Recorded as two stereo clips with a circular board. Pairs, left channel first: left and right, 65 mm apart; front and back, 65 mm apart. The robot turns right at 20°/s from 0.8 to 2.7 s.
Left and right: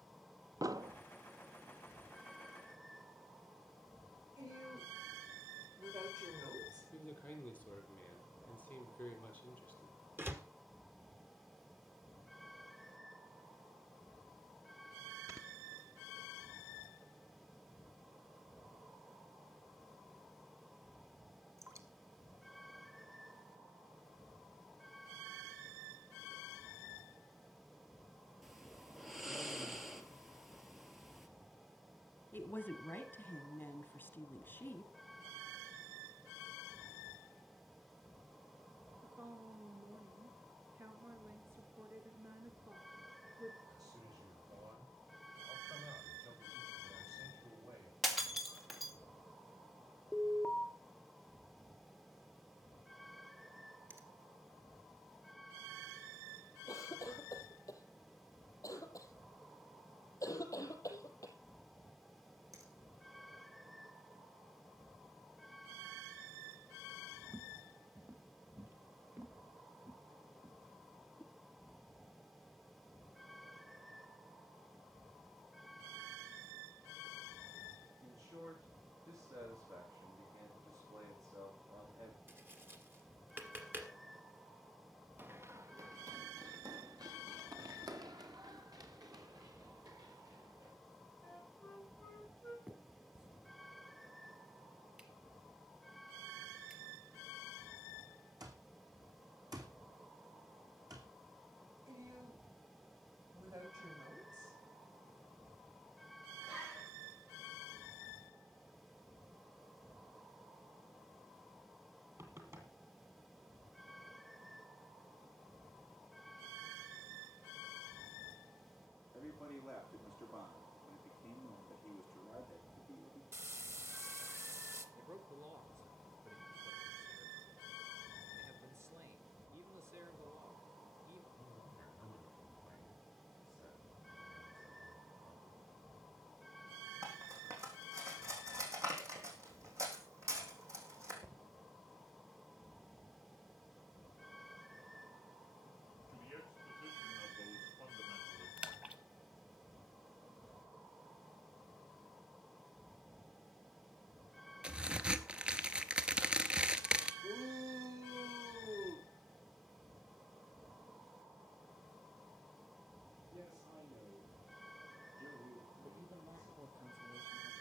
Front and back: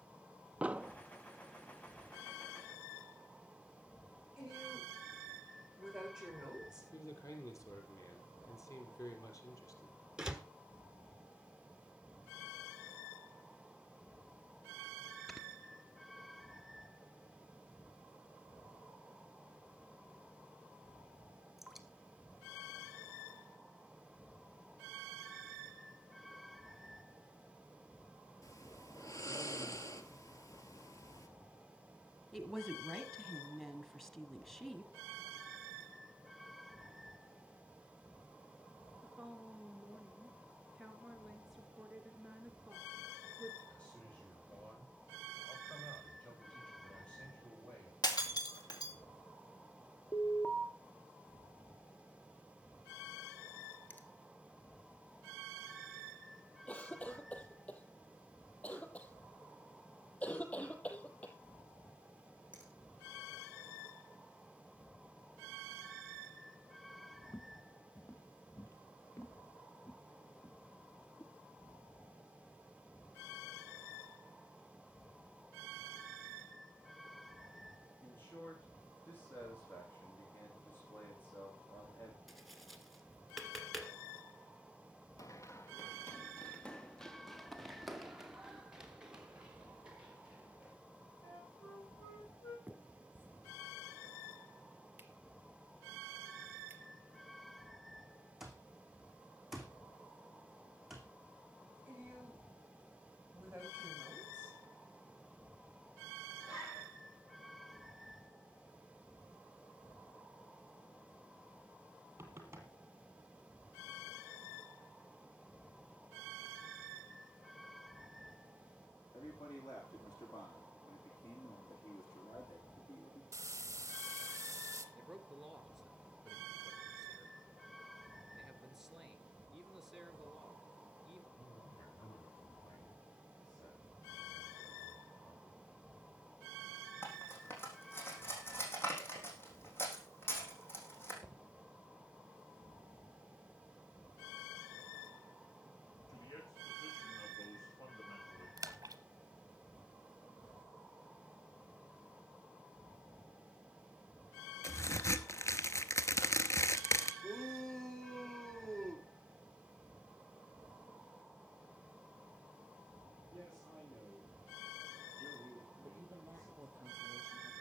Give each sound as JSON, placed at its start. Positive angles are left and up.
{"t": 0.6, "sound": "an explosion", "azimuth_deg": -110, "distance_m": 0.5}
{"t": 4.4, "sound": "a woman speaking", "azimuth_deg": -100, "distance_m": 7.0}
{"t": 6.9, "sound": "a man speaking", "azimuth_deg": 25, "distance_m": 3.0}
{"t": 10.2, "sound": "a door slam", "azimuth_deg": -110, "distance_m": 1.2}
{"t": 15.3, "sound": "snoring", "azimuth_deg": -90, "distance_m": 1.3}
{"t": 21.6, "sound": "dripping", "azimuth_deg": -95, "distance_m": 1.3}
{"t": 28.4, "sound": "snoring", "azimuth_deg": -5, "distance_m": 1.6}
{"t": 32.3, "sound": "a woman speaking", "azimuth_deg": 80, "distance_m": 1.5}
{"t": 39.0, "sound": "a woman speaking", "azimuth_deg": -100, "distance_m": 1.3}
{"t": 43.7, "sound": "a man speaking", "azimuth_deg": -70, "distance_m": 8.5}
{"t": 48.0, "sound": "breaking glass", "azimuth_deg": 0, "distance_m": 2.5}
{"t": 50.1, "sound": "an alarm", "azimuth_deg": 10, "distance_m": 1.1}
{"t": 53.9, "sound": "a finger snap", "azimuth_deg": -55, "distance_m": 2.0}
{"t": 56.7, "sound": "a cough", "azimuth_deg": 65, "distance_m": 3.5}
{"t": 62.5, "sound": "a finger snap", "azimuth_deg": -65, "distance_m": 5.5}
{"t": 67.2, "sound": "footsteps", "azimuth_deg": -45, "distance_m": 0.6}
{"t": 71.2, "sound": "a whoosh", "azimuth_deg": 20, "distance_m": 1.1}
{"t": 78.0, "sound": "a man speaking", "azimuth_deg": -60, "distance_m": 6.5}
{"t": 82.3, "sound": "tapping", "azimuth_deg": -90, "distance_m": 1.8}
{"t": 85.2, "sound": "running footsteps", "azimuth_deg": -30, "distance_m": 0.9}
{"t": 91.2, "sound": "a flute", "azimuth_deg": 0, "distance_m": 8.0}
{"t": 92.7, "sound": "a finger snap", "azimuth_deg": -150, "distance_m": 1.5}
{"t": 98.4, "sound": "an alarm clock", "azimuth_deg": -95, "distance_m": 2.5}
{"t": 101.9, "sound": "a woman speaking", "azimuth_deg": -110, "distance_m": 7.5}
{"t": 106.4, "sound": "a zipper", "azimuth_deg": -15, "distance_m": 5.5}
{"t": 112.2, "sound": "knocking", "azimuth_deg": -130, "distance_m": 2.5}
{"t": 119.1, "sound": "a man speaking", "azimuth_deg": 0, "distance_m": 7.5}
{"t": 123.3, "sound": "frying", "azimuth_deg": -140, "distance_m": 1.0}
{"t": 125.0, "sound": "a man speaking", "azimuth_deg": -100, "distance_m": 1.6}
{"t": 131.4, "sound": "a man speaking", "azimuth_deg": 0, "distance_m": 8.5}
{"t": 137.0, "sound": "cutlery clinking", "azimuth_deg": -55, "distance_m": 3.5}
{"t": 141.2, "sound": "a thud", "azimuth_deg": -120, "distance_m": 1.8}
{"t": 146.1, "sound": "a man speaking", "azimuth_deg": -20, "distance_m": 5.5}
{"t": 148.6, "sound": "a splash", "azimuth_deg": -160, "distance_m": 0.8}
{"t": 154.6, "sound": "a crack", "azimuth_deg": -20, "distance_m": 0.7}
{"t": 157.2, "sound": "a shout", "azimuth_deg": -80, "distance_m": 2.5}
{"t": 163.3, "sound": "a man speaking", "azimuth_deg": -75, "distance_m": 6.5}
{"t": 165.8, "sound": "a man speaking", "azimuth_deg": -135, "distance_m": 4.0}